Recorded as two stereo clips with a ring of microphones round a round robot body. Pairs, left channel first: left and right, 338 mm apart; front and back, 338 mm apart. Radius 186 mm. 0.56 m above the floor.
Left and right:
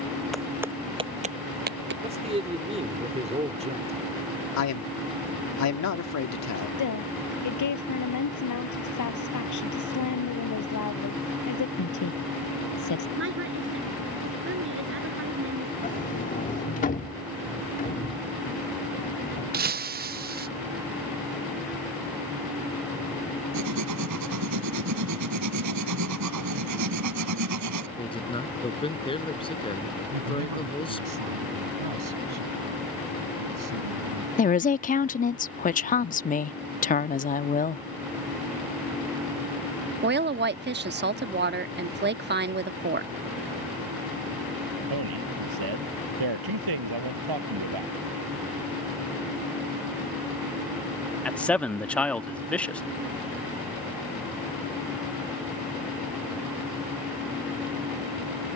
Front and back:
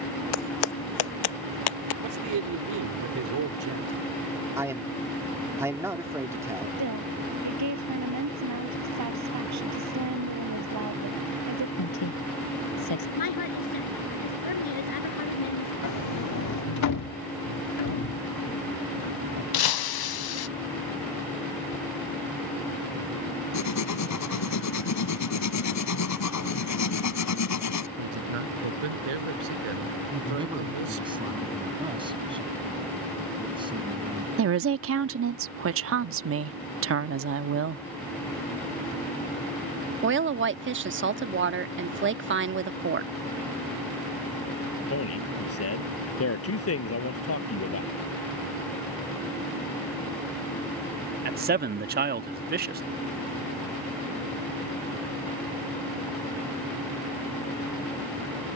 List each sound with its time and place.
0.3 s footsteps: straight ahead; by 1.9 s 25° right
2.0 s a man speaking: 160° right
4.6 s a man speaking: 100° left
6.8 s a woman speaking: 130° left
11.8 s a woman speaking: 40° left
13.2 s a woman speaking: 30° right
15.8 s a sliding door: 25° left
19.5 s breaking glass: 20° right
23.5 s writing: 40° right
28.0 s a man speaking: 165° left
30.1 s a man speaking: 105° right
34.4 s a woman speaking: 150° left
40.0 s a woman speaking: 140° right
44.9 s a man speaking: 50° right
51.2 s a man speaking: 170° left